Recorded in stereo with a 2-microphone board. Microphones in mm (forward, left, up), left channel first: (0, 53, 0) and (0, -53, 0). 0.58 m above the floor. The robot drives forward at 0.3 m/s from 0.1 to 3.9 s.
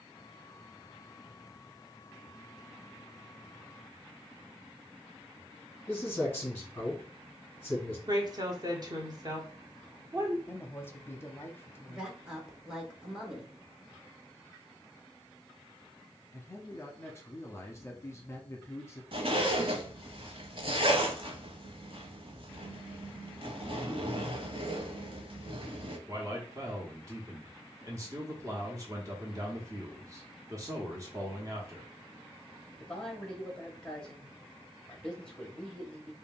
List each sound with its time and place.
5.9 s a man speaking: 20° left (ahead or behind), 2 m
8.1 s a woman speaking: 40° right (ahead or behind), 1.1 m
10.5 s a woman speaking: 20° left (ahead or behind), 0.7 m
11.9 s a woman speaking: 5° right (ahead or behind), 1.2 m
16.3 s a man speaking: 25° left (ahead or behind), 0.8 m
19.1 s a zipper: 55° right (ahead or behind), 0.9 m
26.1 s a man speaking: 30° right (ahead or behind), 1.0 m
32.8 s a man speaking: 5° left (ahead or behind), 1.3 m